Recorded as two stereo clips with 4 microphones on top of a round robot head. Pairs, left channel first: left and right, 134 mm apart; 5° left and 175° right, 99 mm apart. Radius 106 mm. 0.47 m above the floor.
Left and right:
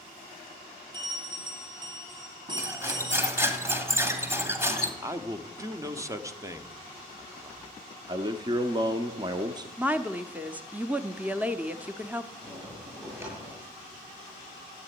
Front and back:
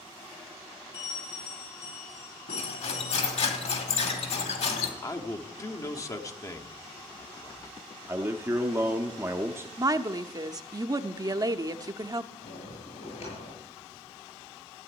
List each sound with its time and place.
0.9 s a bell: 35° right, 4 m
2.6 s cutlery clinking: 15° right, 2.5 m
5.0 s a man speaking: 35° right, 1.1 m
8.1 s a man speaking: 130° right, 0.8 m
9.8 s a woman speaking: 160° right, 0.8 m
12.4 s a bell: 15° right, 8 m